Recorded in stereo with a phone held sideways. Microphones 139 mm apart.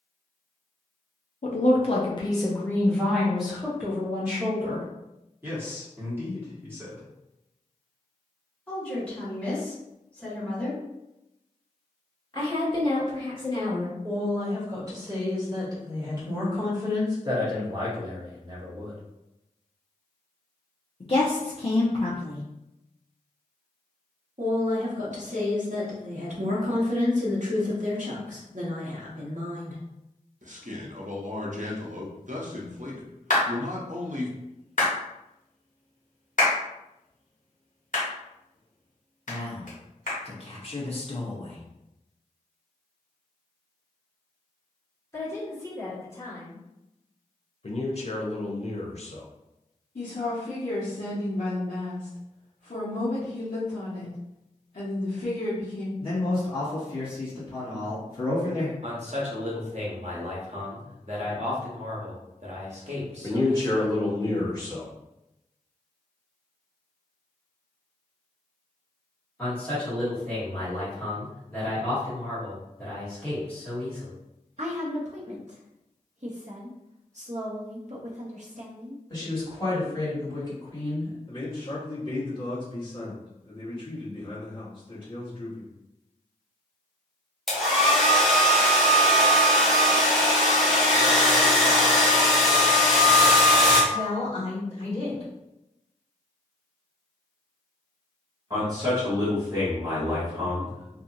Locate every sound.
1.4 s a woman speaking: 65° left (ahead or behind), 0.7 m; by 4.9 s 20° right (ahead or behind), 1.7 m
5.4 s a man speaking: 15° right (ahead or behind), 1.5 m
8.7 s a woman speaking: 10° left (ahead or behind), 1.8 m
12.3 s a woman speaking: 35° left (ahead or behind), 1.8 m
14.0 s a woman speaking: 30° right (ahead or behind), 1.6 m
17.2 s a man speaking: 30° right (ahead or behind), 1.0 m
21.0 s a woman speaking: 45° left (ahead or behind), 0.5 m
24.4 s a woman speaking: 65° right (ahead or behind), 0.7 m
30.4 s a man speaking: 65° right (ahead or behind), 0.7 m
33.3 s a clap: 70° left (ahead or behind), 1.1 m
39.3 s a man speaking: 45° left (ahead or behind), 0.9 m
45.1 s a woman speaking: 20° left (ahead or behind), 1.5 m
47.6 s a man speaking: 50° left (ahead or behind), 0.6 m
50.0 s a woman speaking: 70° left (ahead or behind), 1.0 m
56.0 s a man speaking: 35° left (ahead or behind), 1.8 m
58.8 s a man speaking: 55° right (ahead or behind), 1.0 m
63.2 s a man speaking: 25° left (ahead or behind), 1.7 m
69.4 s a man speaking: 10° left (ahead or behind), 1.5 m
74.6 s a woman speaking: 55° right (ahead or behind), 0.5 m
79.1 s a woman speaking: 30° left (ahead or behind), 2.0 m
81.3 s a man speaking: 35° left (ahead or behind), 1.2 m
87.5 s a hair dryer: centre (ahead or behind), 0.9 m
93.9 s a woman speaking: 50° left (ahead or behind), 1.5 m
98.5 s a man speaking: 30° right (ahead or behind), 1.8 m